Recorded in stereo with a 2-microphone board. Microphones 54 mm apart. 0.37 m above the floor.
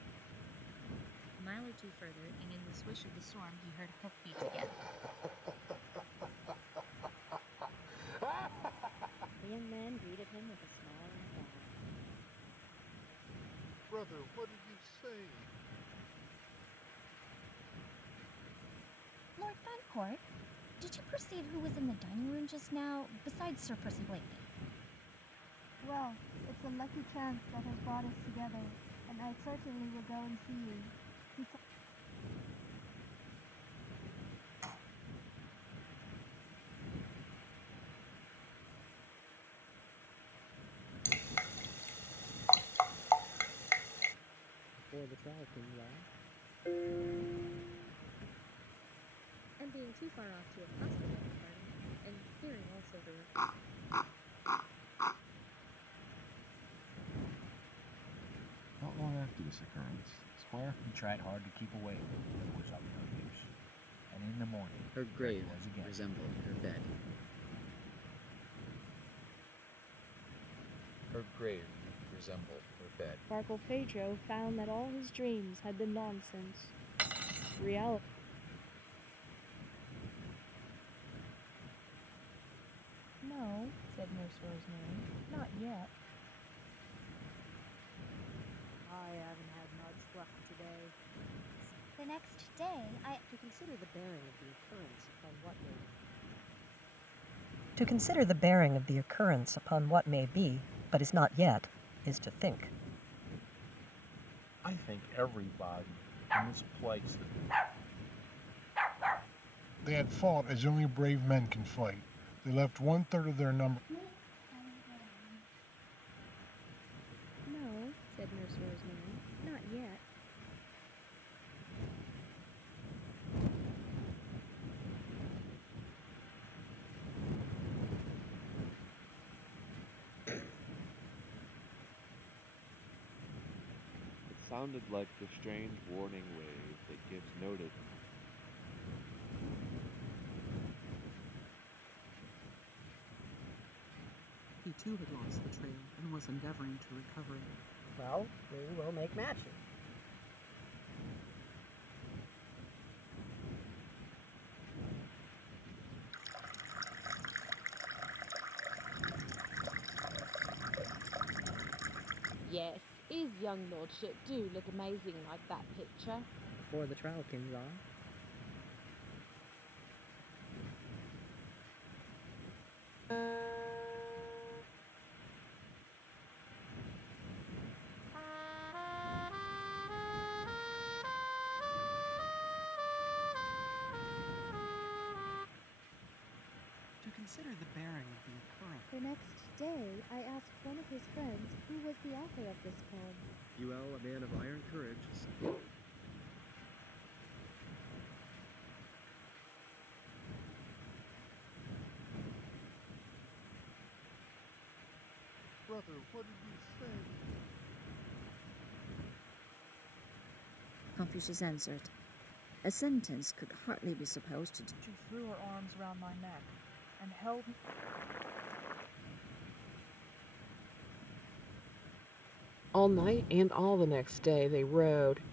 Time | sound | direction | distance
1.4 | a woman speaking | centre (ahead or behind) | ?
4.3 | laughter | 20° right (ahead or behind) | ?
9.4 | a woman speaking | 35° left (ahead or behind) | ?
13.9 | a man speaking | 10° left (ahead or behind) | ?
19.4 | a woman speaking | 5° left (ahead or behind) | ?
25.8 | a woman speaking | 65° left (ahead or behind) | ?
34.6 | a gunshot | 70° right (ahead or behind) | ?
41.0 | dripping | 55° left (ahead or behind) | ?
44.8 | a man speaking | 80° left | ?
46.6 | a piano | 50° left (ahead or behind) | ?
49.6 | a woman speaking | 70° right (ahead or behind) | ?
53.4 | a clap | 70° left (ahead or behind) | ?
58.8 | a man speaking | 20° right (ahead or behind) | ?
60.9 | a man speaking | 55° left (ahead or behind) | ?
65.0 | a man speaking | centre (ahead or behind) | ?
71.1 | a man speaking | 20° left (ahead or behind) | ?
73.3 | a woman speaking | 25° left (ahead or behind) | ?
77.0 | cutlery clinking | 30° right (ahead or behind) | ?
83.2 | a woman speaking | 5° right (ahead or behind) | ?
88.9 | a woman speaking | 45° right (ahead or behind) | ?
92.0 | a woman speaking | 5° right (ahead or behind) | ?
93.3 | a man speaking | 10° right (ahead or behind) | ?
97.8 | a man speaking | 55° right (ahead or behind) | ?
104.6 | a man speaking | 50° left (ahead or behind) | ?
106.3 | a dog barking | 5° right (ahead or behind) | ?
109.9 | a man speaking | 5° right (ahead or behind) | ?
113.9 | a child speaking | 15° left (ahead or behind) | ?
117.5 | a woman speaking | 15° right (ahead or behind) | ?
130.3 | a gunshot | 45° left (ahead or behind) | ?
134.3 | a man speaking | 30° right (ahead or behind) | ?
144.7 | a woman speaking | 70° left (ahead or behind) | ?
148.0 | a man speaking | 50° left (ahead or behind) | ?
156.1 | a running tap | 80° right | ?
162.4 | a woman speaking | 20° right (ahead or behind) | ?
166.6 | a man speaking | 35° left (ahead or behind) | ?
173.1 | a guitar | 40° left (ahead or behind) | ?
178.1 | a trumpet | 15° right (ahead or behind) | ?
187.0 | a man speaking | 5° right (ahead or behind) | ?
188.9 | a woman speaking | 80° left | ?
193.6 | a man speaking | centre (ahead or behind) | ?
195.4 | a whoosh | 25° left (ahead or behind) | ?
205.7 | a man speaking | 80° left | ?
211.0 | a woman speaking | 80° left | ?
214.8 | a woman speaking | 55° right (ahead or behind) | ?
217.6 | boiling | 45° left (ahead or behind) | ?
222.7 | a woman speaking | 20° left (ahead or behind) | ?